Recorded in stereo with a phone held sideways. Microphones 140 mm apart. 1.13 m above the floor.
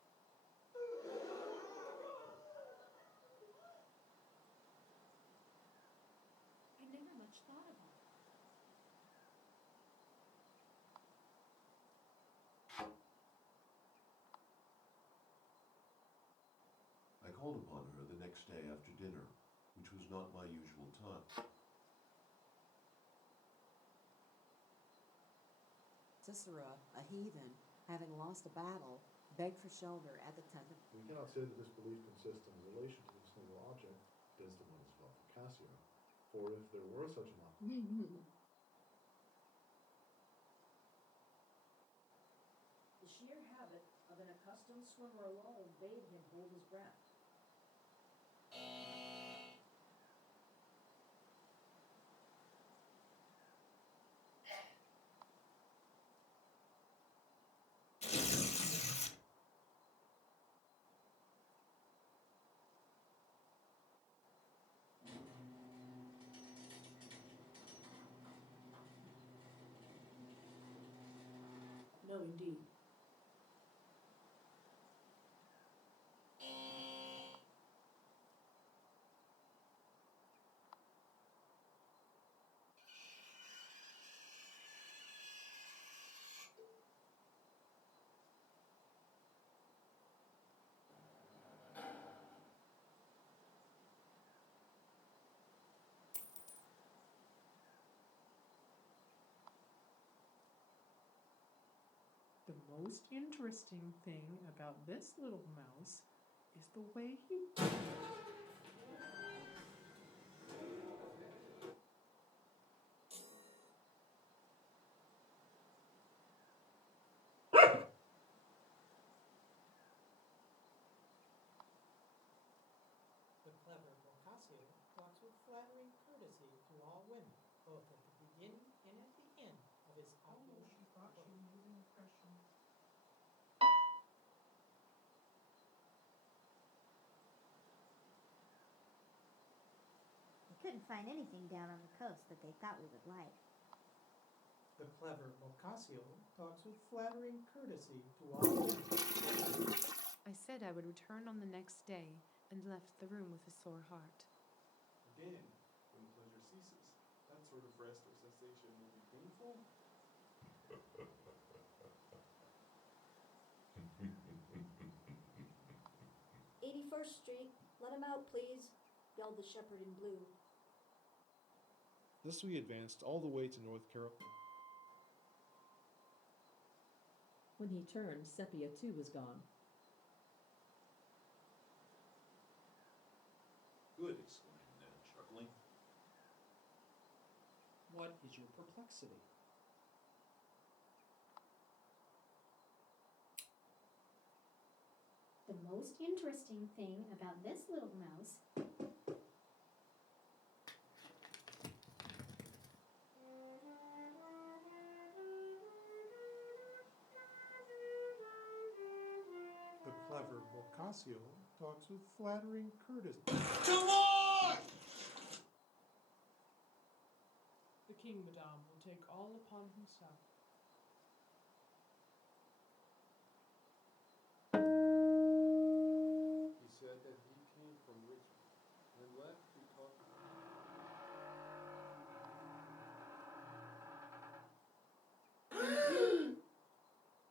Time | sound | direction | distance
0.7 | a gasp | 30° left (ahead or behind) | 1.4 m
6.8 | a woman speaking | 75° right (ahead or behind) | 1.1 m
12.7 | a thud | 5° left (ahead or behind) | 3.5 m
17.2 | a man speaking | 20° left (ahead or behind) | 1.9 m
21.3 | a thud | 35° right (ahead or behind) | 1.0 m
26.2 | a woman speaking | 25° right (ahead or behind) | 0.9 m
30.9 | a man speaking | 75° right (ahead or behind) | 3 m
37.6 | laughter | 15° left (ahead or behind) | 0.8 m
43.0 | a woman speaking | 35° right (ahead or behind) | 3 m
48.5 | a buzzer | centre (ahead or behind) | 3.5 m
54.4 | a sneeze | 65° right (ahead or behind) | 2.5 m
58.0 | tearing paper | 55° left (ahead or behind) | 1.2 m
65.0 | a squeak | 40° right (ahead or behind) | 3.5 m
71.9 | a woman speaking | 55° right (ahead or behind) | 1.9 m
76.4 | a buzzer | 80° right | 2.5 m
82.8 | cutlery clinking | 70° right (ahead or behind) | 1.6 m
86.6 | a cowbell | 40° right (ahead or behind) | 3 m
90.9 | a sliding door | 15° left (ahead or behind) | 1.0 m
96.1 | a dropped coin | 30° left (ahead or behind) | 1.5 m
102.5 | a woman speaking | 15° left (ahead or behind) | 1.1 m
107.6 | a door slam | 40° right (ahead or behind) | 3 m
113.1 | a chime | 50° right (ahead or behind) | 1.0 m
117.5 | a dog barking | 45° right (ahead or behind) | 0.8 m
123.4 | a man speaking | 45° right (ahead or behind) | 1.8 m
130.3 | a woman speaking | 15° right (ahead or behind) | 3.5 m
133.6 | a piano | 45° right (ahead or behind) | 0.6 m
140.5 | a woman speaking | 20° right (ahead or behind) | 0.6 m
144.8 | a man speaking | 25° left (ahead or behind) | 1.5 m
148.3 | a toilet flushing | 30° right (ahead or behind) | 0.6 m
150.2 | a woman speaking | 5° left (ahead or behind) | 0.6 m
155.0 | a man speaking | 30° right (ahead or behind) | 3 m
160.4 | laughter | centre (ahead or behind) | 3.5 m
166.6 | a woman speaking | 35° left (ahead or behind) | 1.4 m
172.2 | a man speaking | 60° right (ahead or behind) | 0.6 m
174.2 | a guitar | 35° right (ahead or behind) | 4 m
177.6 | a woman speaking | 55° left (ahead or behind) | 0.6 m
184.0 | a man speaking | 5° right (ahead or behind) | 3 m
187.9 | a man speaking | 75° right (ahead or behind) | 1.2 m
193.4 | scissors | 75° right (ahead or behind) | 1.0 m
195.5 | a woman speaking | 15° right (ahead or behind) | 3.5 m
198.6 | knocking | 60° right (ahead or behind) | 2 m
200.7 | crumpling | 30° left (ahead or behind) | 0.7 m
203.2 | a flute | 65° right (ahead or behind) | 3 m
209.8 | a man speaking | 20° right (ahead or behind) | 1.3 m
213.3 | a shout | 50° right (ahead or behind) | 1.9 m
217.9 | a woman speaking | 50° left (ahead or behind) | 1.2 m
224.5 | a guitar | centre (ahead or behind) | 0.7 m
226.6 | a man speaking | 30° left (ahead or behind) | 1.3 m
230.0 | a squeak | 25° right (ahead or behind) | 1.5 m
235.5 | breathing | 15° right (ahead or behind) | 1.1 m